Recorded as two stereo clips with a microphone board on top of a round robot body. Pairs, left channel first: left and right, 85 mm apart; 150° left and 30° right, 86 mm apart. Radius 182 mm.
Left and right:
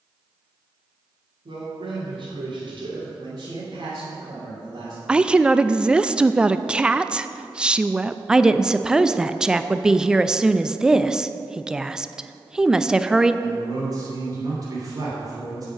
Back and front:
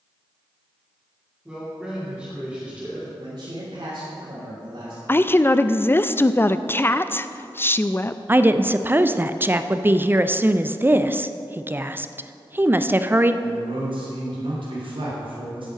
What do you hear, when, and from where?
1.4 s a man speaking: 110° right, 3 m
3.2 s a man speaking: 50° right, 4.5 m
5.1 s a woman speaking: 165° right, 0.5 m
8.3 s a woman speaking: 20° right, 0.7 m
13.4 s a man speaking: 45° right, 3 m